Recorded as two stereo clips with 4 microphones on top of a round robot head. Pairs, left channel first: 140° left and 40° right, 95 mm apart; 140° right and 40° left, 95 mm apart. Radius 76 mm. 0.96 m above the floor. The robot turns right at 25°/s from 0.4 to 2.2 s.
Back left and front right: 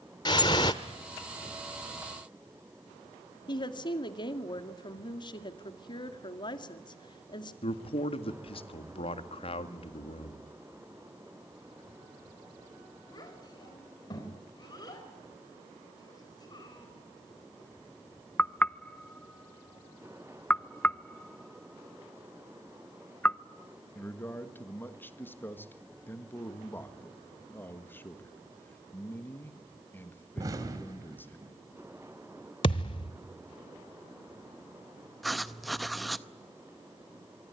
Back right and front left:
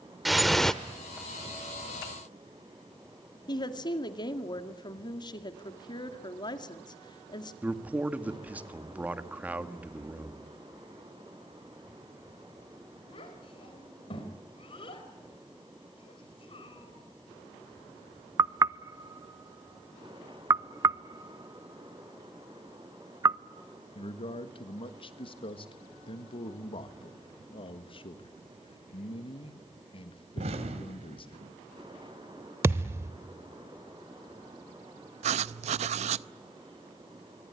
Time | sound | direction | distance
0.2 | dripping | 135° left | 0.7 m
3.5 | a woman speaking | straight behind | 2 m
7.6 | a man speaking | 115° left | 1.8 m
13.1 | a child speaking | 175° right | 4.5 m
18.4 | knocking | 70° left | 0.6 m
23.9 | a man speaking | 155° right | 1.6 m
30.4 | an explosion | 15° left | 2.5 m
32.6 | a thud | 100° left | 0.8 m
35.2 | writing | 50° left | 0.6 m